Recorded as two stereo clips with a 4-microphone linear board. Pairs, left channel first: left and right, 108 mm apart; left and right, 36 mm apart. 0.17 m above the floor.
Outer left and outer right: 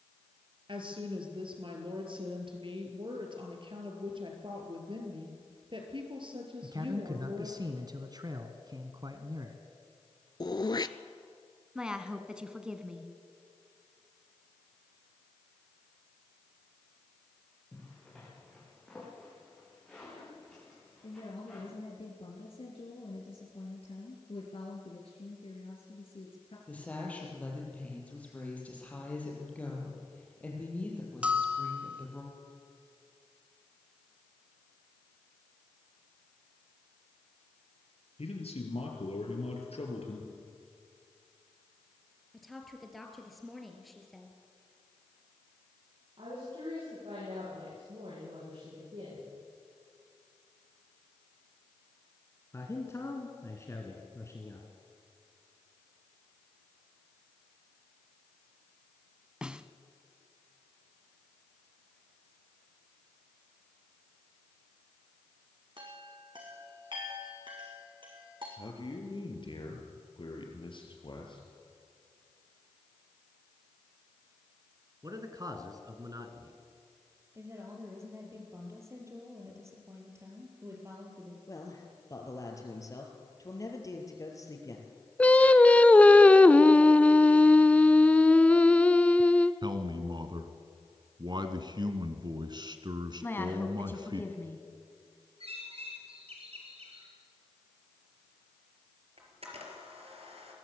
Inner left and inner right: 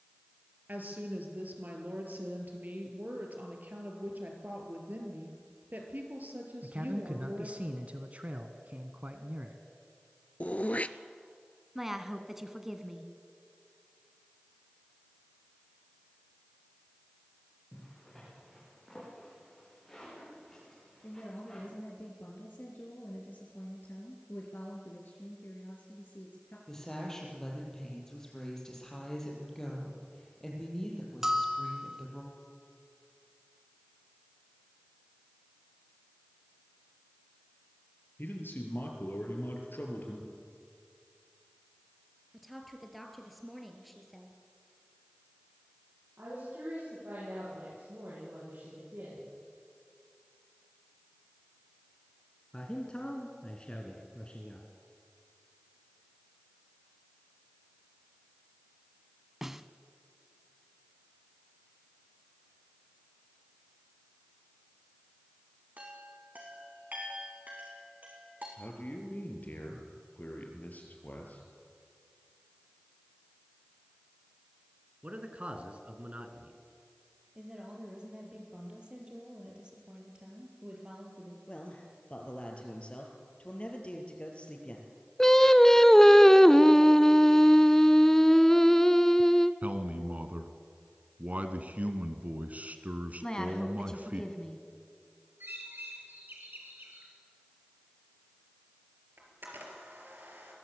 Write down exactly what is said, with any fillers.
As soon as this my lord said unto me words on account of which I thought within me that people such as The cabin you could are not be little. seen until a trail came quite near it. May I hope that you forgive me? When they're all raising that big bundle, said Joel in a disappointed tone, who had followed with extreme curiosity to see its pro- The sash of leaded panes was raised as high as it would go, and beneath it was the screen of the room. He didn't see Michael, or he might have troubled him. I talked with the doctor this morning, she said. I was curious to find out the next morning whether she had been. Let him, Tom, I shouted, rushing up. How do you mean, dear? Queried Missus West. What are the causes of monotony? Is that all there is in that big bundle, said Joel in a disappointed tone, who had followed with ex- Well, thought the lad to himself, 'twill never do to go to sleep yet. Tell me, mother, why the human voice stirs May I all hope my that you feet. Forgive me?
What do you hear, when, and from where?
0.7 s a woman speaking: 50° right (ahead or behind), 4 m
6.6 s a man speaking: 40° right (ahead or behind), 1.2 m
10.4 s throat clearing: 40° left (ahead or behind), 0.7 m
11.8 s a woman speaking: 10° right (ahead or behind), 1.5 m
17.7 s a zipper: 10° left (ahead or behind), 9.5 m
21.0 s a woman speaking: 60° left (ahead or behind), 3.5 m
26.7 s a woman speaking: 15° left (ahead or behind), 5.5 m
31.2 s a bell: 10° right (ahead or behind), 1.3 m
38.2 s a man speaking: 70° left (ahead or behind), 4 m
42.3 s a woman speaking: centre (ahead or behind), 3 m
46.2 s a woman speaking: 60° right (ahead or behind), 10 m
52.5 s a man speaking: 25° left (ahead or behind), 2 m
59.4 s a snare drum: 10° right (ahead or behind), 0.6 m
65.8 s a chime: 50° right (ahead or behind), 4.5 m
68.6 s a man speaking: 50° left (ahead or behind), 3.5 m
75.0 s a man speaking: 35° right (ahead or behind), 2.5 m
77.3 s a woman speaking: 25° right (ahead or behind), 4.5 m
81.5 s a man speaking: 30° left (ahead or behind), 3.5 m
85.2 s singing: 10° left (ahead or behind), 0.6 m
89.6 s a man speaking: 45° right (ahead or behind), 1.4 m
93.2 s a woman speaking: 20° left (ahead or behind), 1.7 m
95.4 s a bird: 65° right (ahead or behind), 4 m
99.2 s a camera shutter: 65° right (ahead or behind), 4 m